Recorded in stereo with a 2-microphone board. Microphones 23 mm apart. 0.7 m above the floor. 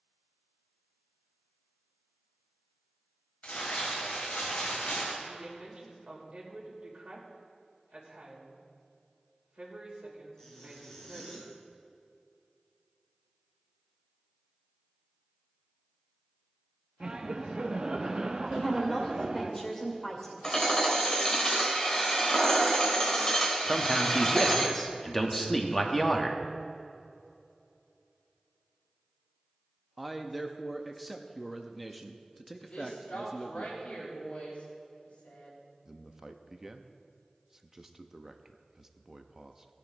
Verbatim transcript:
The Adventures of Edward de Craye at Hale, February second, eighteen thirty. He had a lot of adventures and fighting. Sometimes he's restless and don't sleep like he oughter. I therefore accept your resignation to take effect as you agree. Right here, boys, he said. Then the fight began, suggested the rector as the boy paused.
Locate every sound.
3.4 s crumpling: 75° left (ahead or behind), 4 m
5.2 s a woman speaking: 60° right (ahead or behind), 3.5 m
10.4 s a zipper: 25° left (ahead or behind), 2.5 m
17.0 s laughter: 50° right (ahead or behind), 0.6 m
18.5 s a woman speaking: 20° left (ahead or behind), 2.5 m
20.4 s hammering: 30° left (ahead or behind), 1.5 m
23.7 s a man speaking: 15° left (ahead or behind), 1.1 m
30.0 s a man speaking: centre (ahead or behind), 0.6 m
32.7 s a woman speaking: 75° left (ahead or behind), 4.5 m
35.9 s a man speaking: 15° right (ahead or behind), 0.6 m